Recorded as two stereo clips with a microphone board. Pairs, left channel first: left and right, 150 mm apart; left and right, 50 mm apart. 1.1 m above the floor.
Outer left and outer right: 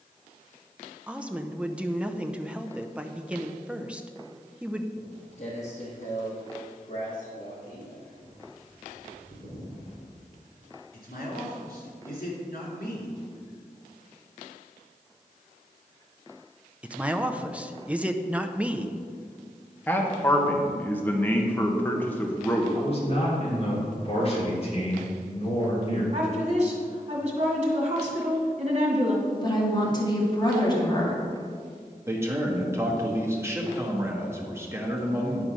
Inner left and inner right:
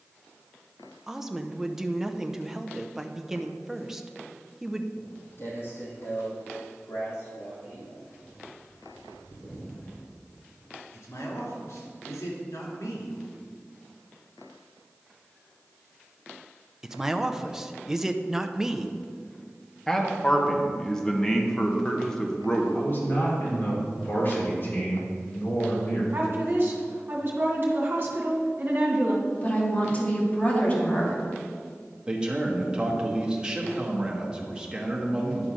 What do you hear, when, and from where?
1.1 s a woman speaking: 10° right (ahead or behind), 0.6 m
5.0 s footsteps: 45° left (ahead or behind), 1.9 m; by 10.0 s 65° left (ahead or behind), 6.5 m
10.9 s a man speaking: 85° left, 3 m
16.8 s a man speaking: 10° right (ahead or behind), 0.5 m
19.9 s a man speaking: 10° left (ahead or behind), 1.1 m
22.7 s a man speaking: 45° left (ahead or behind), 3 m
26.1 s a woman speaking: 40° right (ahead or behind), 2 m
29.4 s a woman speaking: 30° left (ahead or behind), 1.9 m
32.1 s a man speaking: 15° right (ahead or behind), 1.4 m